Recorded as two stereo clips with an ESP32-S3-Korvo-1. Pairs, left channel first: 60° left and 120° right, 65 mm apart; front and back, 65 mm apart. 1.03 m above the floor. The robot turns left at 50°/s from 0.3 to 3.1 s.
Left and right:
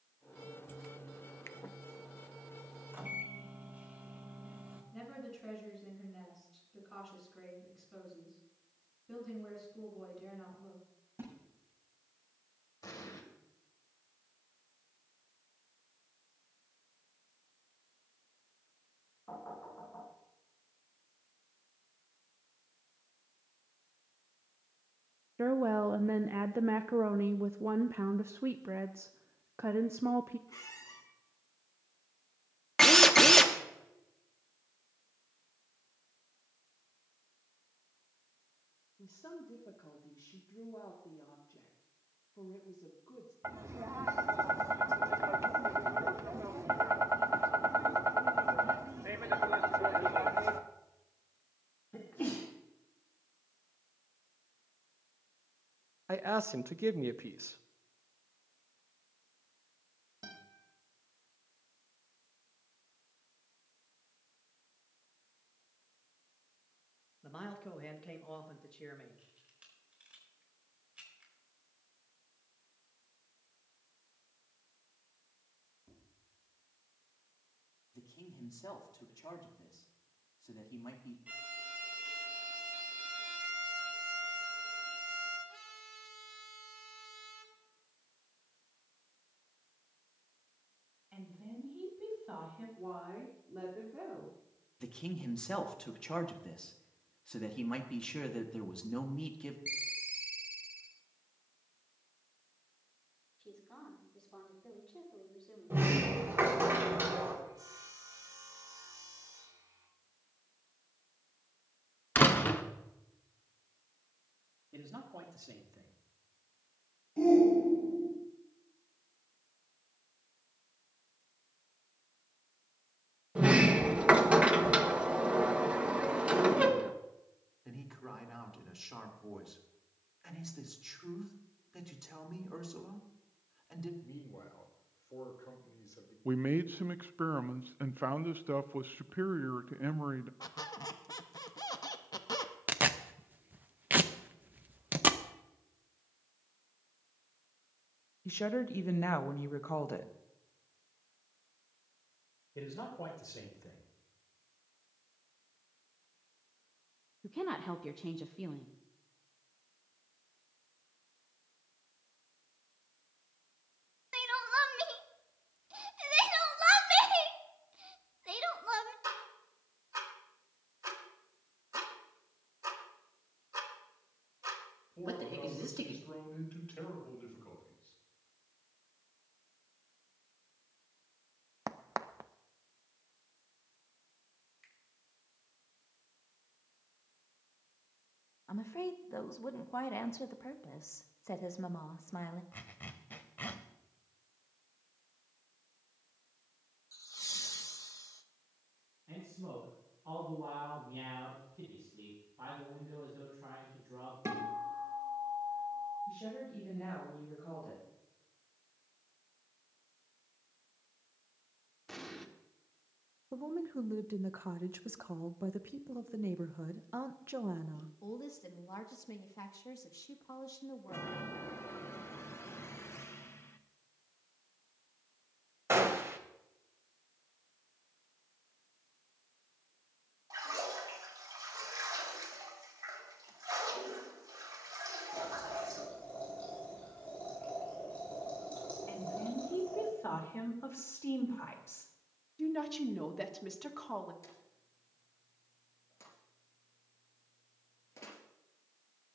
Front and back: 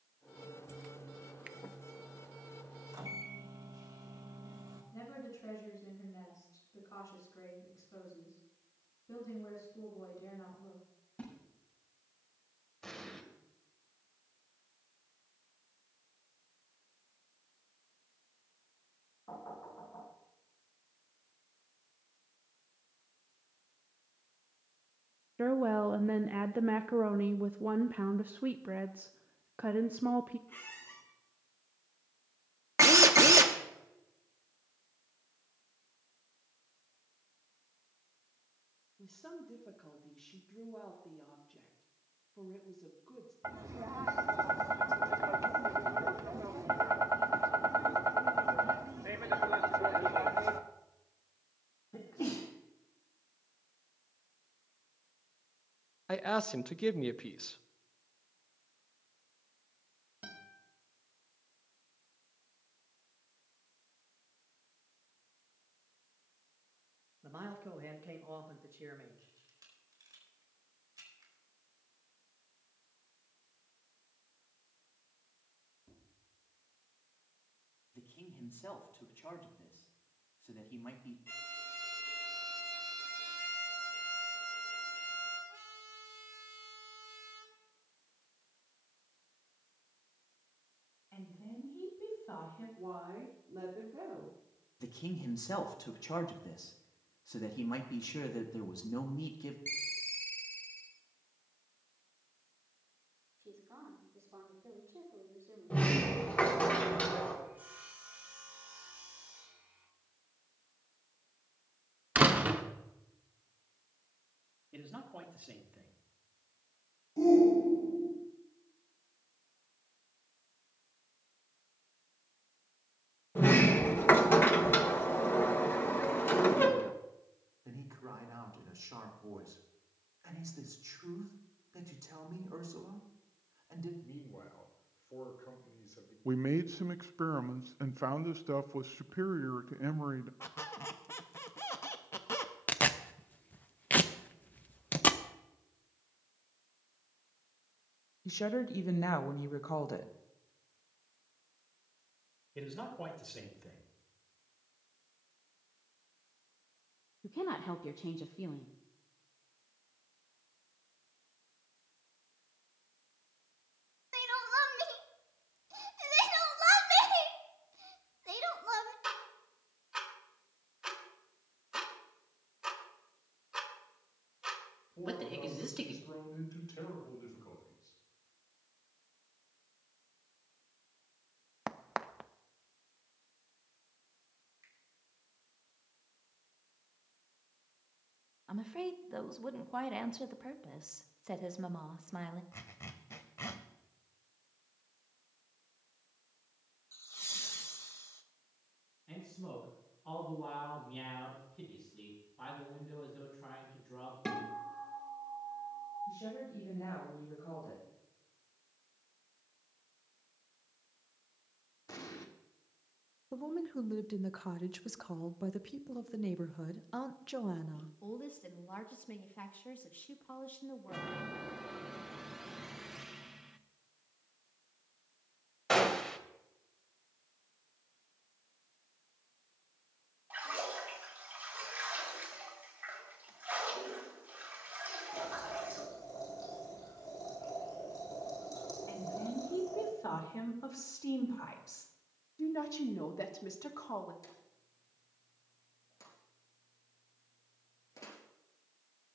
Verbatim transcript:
Never the treasures in her nest the cautious grave exposes, building where schoolboy dare not look. Stir well and then add the macaroni with one pound of sweetbreads, cut in small pieces. With some difficulty she drew out the object, for it was of good I asked him to give me a piece. The mild Kohen came often to cheer me. The king himself took charge of this, so that he might be... And then he bethought him, why, let them go. The king himself took charge of this, so that he might be sure that there was no meat given. She's gone, responded Billy cheerfully, resuming. It is not quite the same thing. Then he cried out in a sharp voice, "And is this truth that you tell me, Ursula? And did..." Meanwhile, four companies of the... We made some experiments and found the stuff was superior to emery. He shuddered even now when he recalled it. It is not quite the same thing. You cannot help your change of feeling. They don't love me! They don't love me! They don't love me! What the heck is this ticket? Thrown into terrible difficulties. I'm afraid those wouldn't quite answer the purpose, said his mamma, smiling. And Smoke, all the while, meowed piteously by the window as though trying to draw... He shuddered even now when he recalled it. The woman who lived in the cottage was called by the people of the neighborhood Aunt Joanna. The oldest and largest manufacturers of shoe polish in the world. And then he bethought him of steam pipes. Do not you know that Mister Collins...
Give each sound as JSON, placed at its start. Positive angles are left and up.
{"t": 1.5, "sound": "a finger snap", "azimuth_deg": 110, "distance_m": 0.6}
{"t": 2.9, "sound": "a microwave", "azimuth_deg": -175, "distance_m": 2.0}
{"t": 4.9, "sound": "a woman speaking", "azimuth_deg": -30, "distance_m": 9.0}
{"t": 11.2, "sound": "a splash", "azimuth_deg": -70, "distance_m": 8.0}
{"t": 12.8, "sound": "an explosion", "azimuth_deg": 80, "distance_m": 2.0}
{"t": 19.3, "sound": "knocking", "azimuth_deg": 10, "distance_m": 8.5}
{"t": 25.4, "sound": "a woman speaking", "azimuth_deg": -135, "distance_m": 0.5}
{"t": 30.5, "sound": "a squeak", "azimuth_deg": 50, "distance_m": 3.5}
{"t": 32.8, "sound": "a drill", "azimuth_deg": 145, "distance_m": 1.2}
{"t": 39.0, "sound": "a woman speaking", "azimuth_deg": 80, "distance_m": 1.9}
{"t": 43.4, "sound": "tapping", "azimuth_deg": -155, "distance_m": 0.9}
{"t": 51.9, "sound": "a sneeze", "azimuth_deg": 5, "distance_m": 2.5}
{"t": 56.1, "sound": "a man speaking", "azimuth_deg": -80, "distance_m": 0.6}
{"t": 60.2, "sound": "a guitar", "azimuth_deg": -120, "distance_m": 3.0}
{"t": 67.2, "sound": "a man speaking", "azimuth_deg": 135, "distance_m": 1.4}
{"t": 69.2, "sound": "a camera shutter", "azimuth_deg": 170, "distance_m": 4.5}
{"t": 75.9, "sound": "tapping", "azimuth_deg": -35, "distance_m": 8.0}
{"t": 77.9, "sound": "a man speaking", "azimuth_deg": 50, "distance_m": 2.5}
{"t": 81.3, "sound": "a violin", "azimuth_deg": -55, "distance_m": 5.0}
{"t": 85.5, "sound": "a trumpet", "azimuth_deg": 145, "distance_m": 4.5}
{"t": 91.1, "sound": "a woman speaking", "azimuth_deg": -50, "distance_m": 8.0}
{"t": 92.8, "sound": "a woman speaking", "azimuth_deg": 175, "distance_m": 3.0}
{"t": 94.8, "sound": "a man speaking", "azimuth_deg": -15, "distance_m": 1.3}
{"t": 99.7, "sound": "a ringtone", "azimuth_deg": -55, "distance_m": 1.5}
{"t": 103.4, "sound": "a woman speaking", "azimuth_deg": 140, "distance_m": 8.5}
{"t": 105.7, "sound": "a sliding door", "azimuth_deg": -70, "distance_m": 4.5}
{"t": 107.4, "sound": "sawing", "azimuth_deg": -120, "distance_m": 4.5}
{"t": 112.2, "sound": "a door slam", "azimuth_deg": 115, "distance_m": 1.3}
{"t": 114.7, "sound": "a man speaking", "azimuth_deg": -115, "distance_m": 2.5}
{"t": 117.2, "sound": "a shout", "azimuth_deg": -10, "distance_m": 5.5}
{"t": 123.3, "sound": "a sliding door", "azimuth_deg": -50, "distance_m": 1.2}
{"t": 127.7, "sound": "a man speaking", "azimuth_deg": 155, "distance_m": 3.0}
{"t": 134.0, "sound": "a man speaking", "azimuth_deg": 35, "distance_m": 3.0}
{"t": 136.2, "sound": "a man speaking", "azimuth_deg": -170, "distance_m": 0.5}
{"t": 140.4, "sound": "a squeak", "azimuth_deg": 45, "distance_m": 0.8}
{"t": 142.7, "sound": "tearing paper", "azimuth_deg": -65, "distance_m": 0.6}
{"t": 148.2, "sound": "a woman speaking", "azimuth_deg": 15, "distance_m": 0.9}
{"t": 152.6, "sound": "a man speaking", "azimuth_deg": 80, "distance_m": 4.5}
{"t": 157.2, "sound": "a woman speaking", "azimuth_deg": -25, "distance_m": 0.7}
{"t": 164.1, "sound": "crying", "azimuth_deg": 175, "distance_m": 0.8}
{"t": 169.0, "sound": "ticking", "azimuth_deg": -105, "distance_m": 2.0}
{"t": 175.0, "sound": "a man speaking", "azimuth_deg": -5, "distance_m": 7.0}
{"t": 181.7, "sound": "a crack", "azimuth_deg": -105, "distance_m": 0.5}
{"t": 184.6, "sound": "a finger snap", "azimuth_deg": 150, "distance_m": 4.5}
{"t": 188.5, "sound": "a woman speaking", "azimuth_deg": 100, "distance_m": 1.2}
{"t": 192.5, "sound": "a zipper", "azimuth_deg": 15, "distance_m": 1.0}
{"t": 196.9, "sound": "laughter", "azimuth_deg": 40, "distance_m": 1.2}
{"t": 199.1, "sound": "a man speaking", "azimuth_deg": -75, "distance_m": 6.0}
{"t": 204.2, "sound": "a guitar", "azimuth_deg": -85, "distance_m": 3.0}
{"t": 206.1, "sound": "a woman speaking", "azimuth_deg": -10, "distance_m": 7.0}
{"t": 211.9, "sound": "an explosion", "azimuth_deg": -25, "distance_m": 1.5}
{"t": 213.3, "sound": "a woman speaking", "azimuth_deg": -90, "distance_m": 0.8}
{"t": 217.7, "sound": "a woman speaking", "azimuth_deg": 60, "distance_m": 1.7}
{"t": 220.9, "sound": "a chime", "azimuth_deg": 95, "distance_m": 0.8}
{"t": 225.7, "sound": "a gunshot", "azimuth_deg": -85, "distance_m": 1.3}
{"t": 230.3, "sound": "a splash", "azimuth_deg": -120, "distance_m": 3.0}
{"t": 235.1, "sound": "boiling", "azimuth_deg": -5, "distance_m": 5.5}
{"t": 238.9, "sound": "a woman speaking", "azimuth_deg": 15, "distance_m": 3.0}
{"t": 242.4, "sound": "a woman speaking", "azimuth_deg": -25, "distance_m": 1.9}
{"t": 244.2, "sound": "a drawer", "azimuth_deg": 25, "distance_m": 4.5}